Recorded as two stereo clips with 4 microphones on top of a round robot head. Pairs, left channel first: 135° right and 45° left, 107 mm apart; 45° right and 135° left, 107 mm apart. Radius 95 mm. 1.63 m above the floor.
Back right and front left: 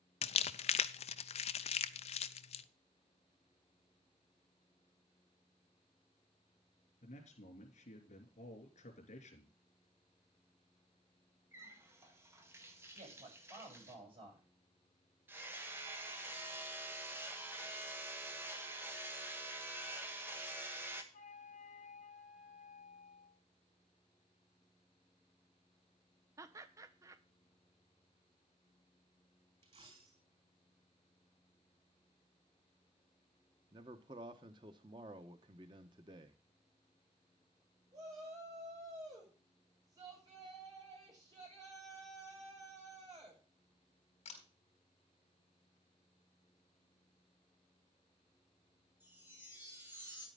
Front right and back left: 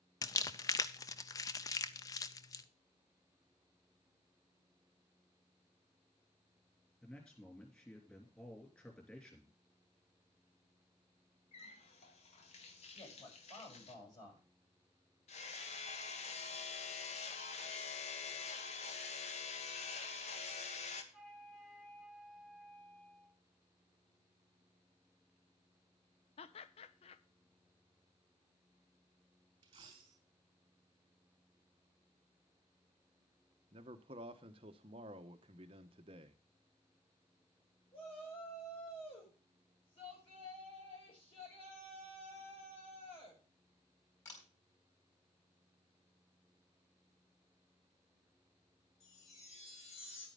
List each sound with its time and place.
0.2 s crumpling: 105° right, 0.6 m
7.0 s a man speaking: 120° right, 3 m
11.5 s a running tap: 20° right, 1.7 m
12.9 s a man speaking: 5° left, 8 m
15.3 s hammering: 25° right, 1.3 m
21.1 s a flute: 130° right, 1.6 m
26.4 s laughter: 15° right, 0.5 m
29.6 s a dropped coin: 85° left, 4 m
33.7 s a man speaking: 95° left, 1.0 m
37.9 s a shout: 5° right, 7.5 m
44.2 s a camera shutter: 105° right, 4.5 m
49.0 s a chime: 25° right, 4.5 m